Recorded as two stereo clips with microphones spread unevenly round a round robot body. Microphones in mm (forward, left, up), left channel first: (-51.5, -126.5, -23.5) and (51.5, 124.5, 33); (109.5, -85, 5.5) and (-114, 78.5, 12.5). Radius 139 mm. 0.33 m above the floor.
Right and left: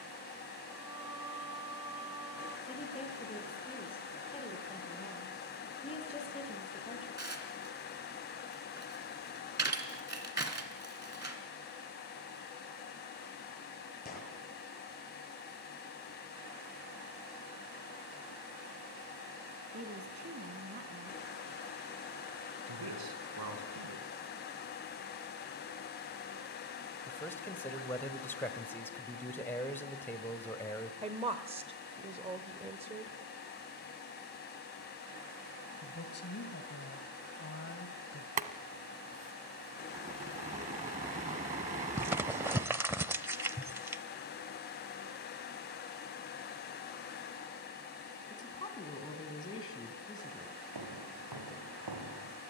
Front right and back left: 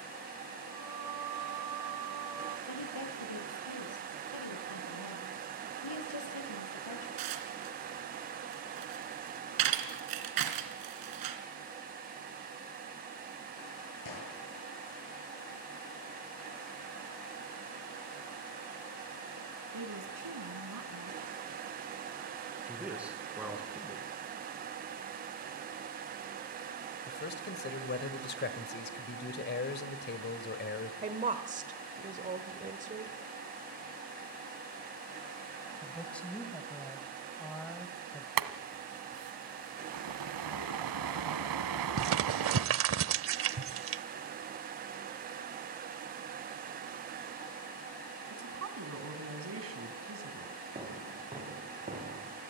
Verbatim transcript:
It is too not much. It is. Well, it is. We first considered whether the discrepancies could be due to errors in the tables or errors. I must, was all he answered. The books you have read are the...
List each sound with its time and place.
0.7 s singing: 150° left, 2 m
2.7 s a woman speaking: 40° right, 7.5 m
7.2 s dishes clattering: 150° left, 3 m
14.1 s a gunshot: 50° right, 8.5 m
19.7 s a woman speaking: 125° left, 3 m
22.7 s a man speaking: 60° left, 4.5 m
27.1 s a man speaking: 50° right, 1.7 m
31.0 s a woman speaking: 135° left, 1.4 m
35.8 s a woman speaking: 120° right, 2 m
38.4 s boiling: 135° left, 1.3 m
42.0 s crumpling: 160° left, 0.7 m
48.3 s a woman speaking: straight behind, 3.5 m
50.8 s footsteps: 75° left, 8 m; by 52.3 s 80° left, 6.5 m